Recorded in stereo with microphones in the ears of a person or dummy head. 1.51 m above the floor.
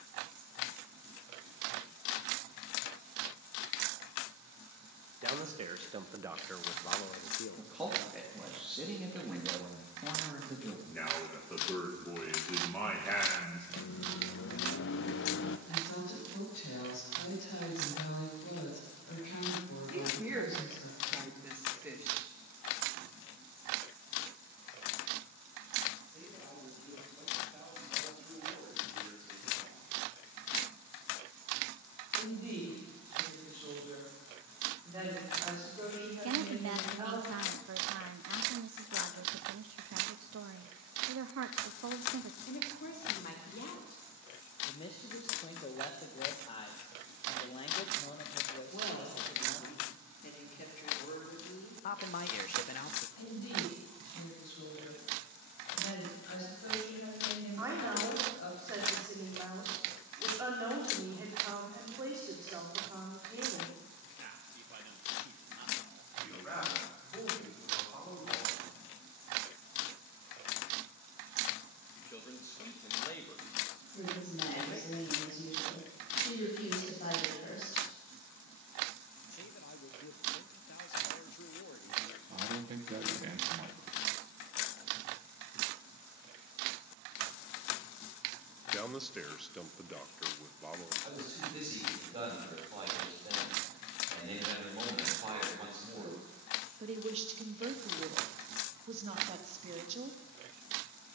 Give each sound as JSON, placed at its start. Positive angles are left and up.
{"t": 5.2, "sound": "a man speaking", "side_deg": -40, "distance_m": 1.4}
{"t": 7.6, "sound": "a man speaking", "side_deg": -10, "distance_m": 2.5}
{"t": 10.9, "sound": "a man speaking", "side_deg": 5, "distance_m": 2.0}
{"t": 13.8, "sound": "a microwave", "side_deg": 65, "distance_m": 0.8}
{"t": 15.7, "sound": "a woman speaking", "side_deg": 75, "distance_m": 7.0}
{"t": 19.9, "sound": "a woman speaking", "side_deg": -5, "distance_m": 2.0}
{"t": 26.1, "sound": "a man speaking", "side_deg": 10, "distance_m": 7.0}
{"t": 32.1, "sound": "a woman speaking", "side_deg": -10, "distance_m": 9.5}
{"t": 36.2, "sound": "a woman speaking", "side_deg": -85, "distance_m": 0.6}
{"t": 42.5, "sound": "a woman speaking", "side_deg": 55, "distance_m": 2.5}
{"t": 44.7, "sound": "a man speaking", "side_deg": 35, "distance_m": 1.0}
{"t": 48.7, "sound": "a woman speaking", "side_deg": 45, "distance_m": 5.5}
{"t": 51.8, "sound": "a man speaking", "side_deg": 50, "distance_m": 0.8}
{"t": 53.2, "sound": "a woman speaking", "side_deg": 65, "distance_m": 7.0}
{"t": 57.6, "sound": "a woman speaking", "side_deg": -15, "distance_m": 3.5}
{"t": 64.2, "sound": "a man speaking", "side_deg": -55, "distance_m": 1.0}
{"t": 66.2, "sound": "a man speaking", "side_deg": 10, "distance_m": 8.5}
{"t": 72.1, "sound": "a man speaking", "side_deg": 20, "distance_m": 1.7}
{"t": 73.9, "sound": "a woman speaking", "side_deg": 45, "distance_m": 7.5}
{"t": 79.3, "sound": "a man speaking", "side_deg": 55, "distance_m": 1.0}
{"t": 82.3, "sound": "a man speaking", "side_deg": -35, "distance_m": 1.5}
{"t": 88.7, "sound": "a man speaking", "side_deg": -5, "distance_m": 0.8}
{"t": 91.0, "sound": "a man speaking", "side_deg": -25, "distance_m": 6.0}
{"t": 96.0, "sound": "a woman speaking", "side_deg": -45, "distance_m": 1.9}